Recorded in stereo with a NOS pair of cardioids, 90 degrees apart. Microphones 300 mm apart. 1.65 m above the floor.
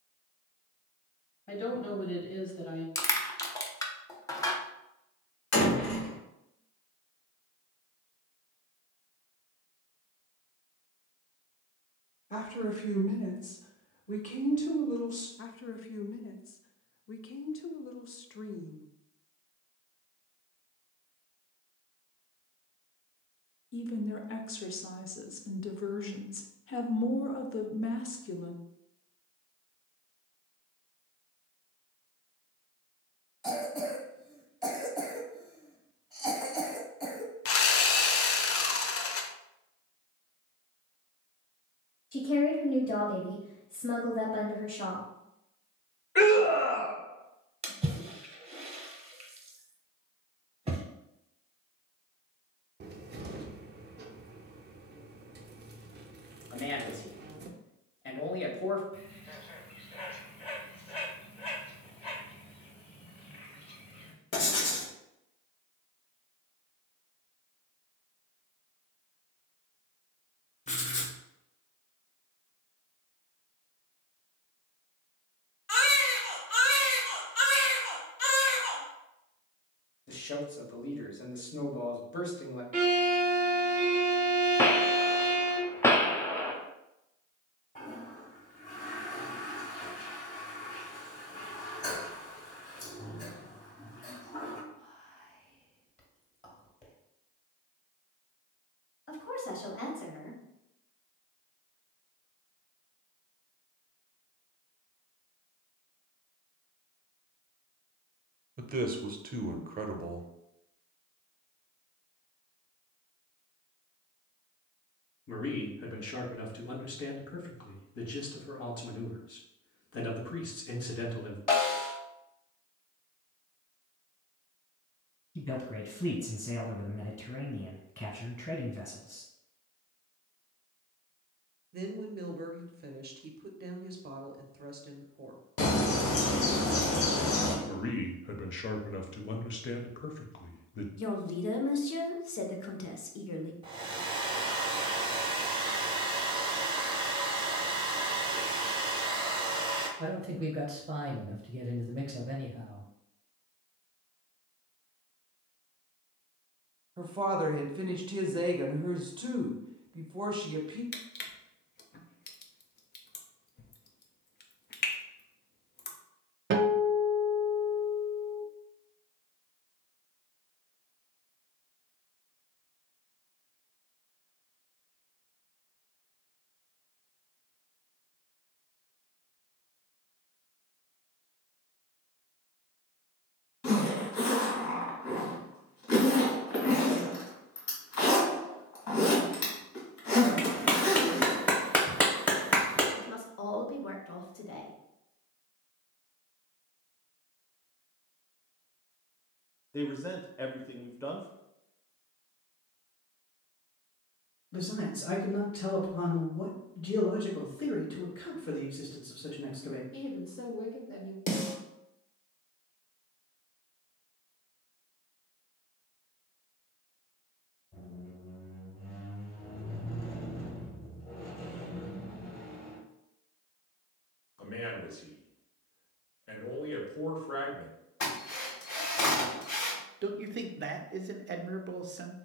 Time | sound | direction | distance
1.5 | a woman speaking | 25° left | 1.8 m
3.0 | crushing | 10° left | 0.6 m
5.5 | a door slam | 70° left | 1.5 m
12.3 | a woman speaking | 25° left | 1.1 m
15.4 | a woman speaking | 45° left | 0.5 m
23.7 | a woman speaking | 45° left | 0.7 m
33.4 | a cough | straight ahead | 1.0 m
37.5 | sawing | 55° left | 0.5 m
42.1 | a woman speaking | 30° left | 0.8 m
46.1 | a scream | 35° left | 1.1 m
47.6 | a splash | 20° right | 0.9 m
52.8 | a cupboard door | 35° right | 0.6 m
56.5 | a man speaking | 40° left | 1.2 m
58.9 | a bird | 20° left | 1.3 m
64.3 | writing | 55° left | 1.1 m
70.7 | writing | 25° left | 1.0 m
75.7 | a baby crying | 60° left | 1.5 m
80.1 | a man speaking | 40° left | 1.1 m
82.7 | a violin | 25° right | 0.7 m
84.6 | a gunshot | 10° left | 0.5 m
87.8 | a toilet flushing | 25° left | 1.5 m
94.7 | whispering | 25° left | 1.5 m
99.1 | a woman speaking | 40° left | 1.3 m
108.6 | a man speaking | 30° right | 0.6 m
115.3 | a man speaking | 50° left | 1.2 m
121.5 | a snare drum | 30° left | 1.6 m
125.3 | a man speaking | 20° left | 1.8 m
131.7 | a woman speaking | 35° right | 0.7 m
135.6 | a bird | 50° left | 0.8 m
137.7 | a man speaking | 40° left | 0.7 m
141.0 | a woman speaking | 65° left | 0.8 m
143.6 | a hair dryer | 15° right | 0.7 m
150.0 | a man speaking | 25° right | 0.7 m
157.0 | a woman speaking | 15° right | 0.8 m
160.9 | crushing | 35° left | 0.6 m
166.5 | a guitar | 40° right | 0.7 m
183.6 | a zipper | 65° left | 1.7 m
190.4 | a clap | 5° left | 1.0 m
192.9 | a woman speaking | 50° left | 1.0 m
199.7 | a man speaking | 10° left | 0.9 m
204.5 | a man speaking | 55° left | 1.2 m
209.9 | a woman speaking | 40° left | 1.0 m
211.3 | a snare drum | 25° left | 1.1 m
217.7 | a squeak | 30° left | 1.7 m
224.4 | a man speaking | 50° left | 1.1 m
228.0 | a drill | 70° left | 1.5 m
230.0 | a man speaking | 40° right | 0.6 m